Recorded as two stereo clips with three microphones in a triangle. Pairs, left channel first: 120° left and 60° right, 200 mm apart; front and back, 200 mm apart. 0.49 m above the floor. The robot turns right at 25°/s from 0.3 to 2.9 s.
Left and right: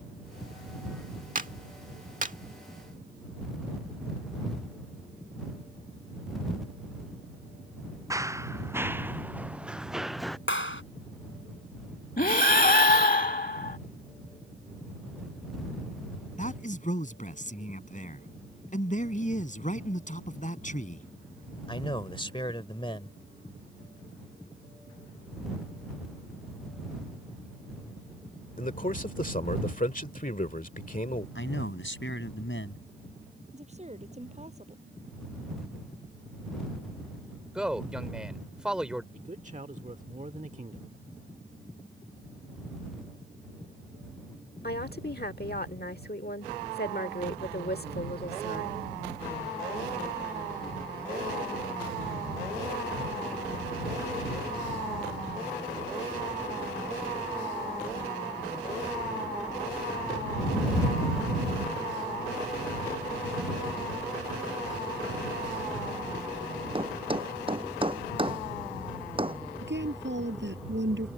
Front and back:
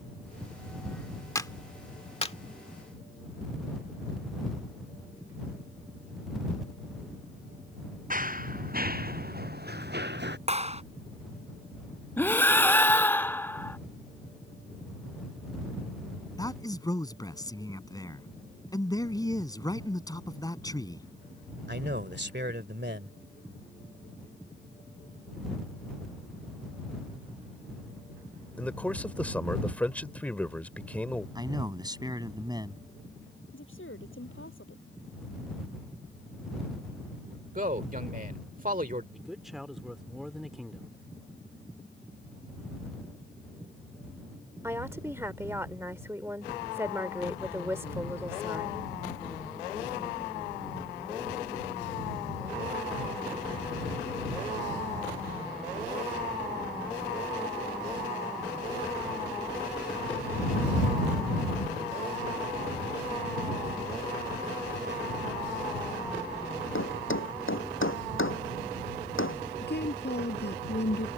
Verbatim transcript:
That is Rosebreast singing up there. And there he is, right in the top of that tree. I know the spirit of the men. In the course of the summer, the French at Three Rivers became a... I know the spirit of the men. It's absurd. It's impossible. Go, young man. Follow your... A good child is worth more than a kingdom. I ought to be happy, oughtn't I, sweet one? Said Marguerite with a wistful little sigh. Grandpa, that wonderful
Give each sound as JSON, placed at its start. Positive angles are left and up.
{"t": 1.4, "sound": "a clap", "azimuth_deg": -65}
{"t": 8.1, "sound": "running footsteps", "azimuth_deg": -135}
{"t": 10.5, "sound": "a clap", "azimuth_deg": 125}
{"t": 12.2, "sound": "breathing", "azimuth_deg": 75}
{"t": 16.4, "sound": "a man speaking", "azimuth_deg": 70}
{"t": 21.7, "sound": "a man speaking", "azimuth_deg": 180}
{"t": 28.6, "sound": "a man speaking", "azimuth_deg": 80}
{"t": 31.4, "sound": "a man speaking", "azimuth_deg": 110}
{"t": 33.5, "sound": "a woman speaking", "azimuth_deg": -5}
{"t": 37.5, "sound": "a man speaking", "azimuth_deg": -145}
{"t": 39.1, "sound": "a man speaking", "azimuth_deg": -90}
{"t": 44.6, "sound": "a woman speaking", "azimuth_deg": 105}
{"t": 66.8, "sound": "a thud", "azimuth_deg": 5}
{"t": 69.6, "sound": "a woman speaking", "azimuth_deg": -35}